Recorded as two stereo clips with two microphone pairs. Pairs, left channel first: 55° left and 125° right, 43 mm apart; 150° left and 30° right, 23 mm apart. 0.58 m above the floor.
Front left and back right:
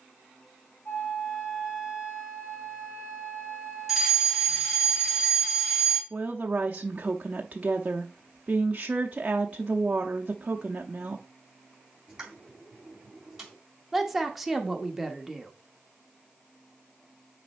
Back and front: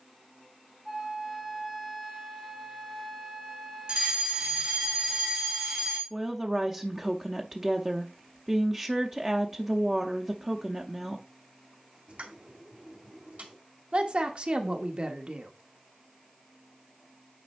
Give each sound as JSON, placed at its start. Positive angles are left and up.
{"t": 0.8, "sound": "a flute", "azimuth_deg": 55, "distance_m": 2.5}
{"t": 3.9, "sound": "a fire alarm", "azimuth_deg": -30, "distance_m": 2.5}
{"t": 6.1, "sound": "a woman speaking", "azimuth_deg": -85, "distance_m": 0.7}
{"t": 12.1, "sound": "a pop", "azimuth_deg": -45, "distance_m": 2.0}
{"t": 13.9, "sound": "a woman speaking", "azimuth_deg": -40, "distance_m": 1.2}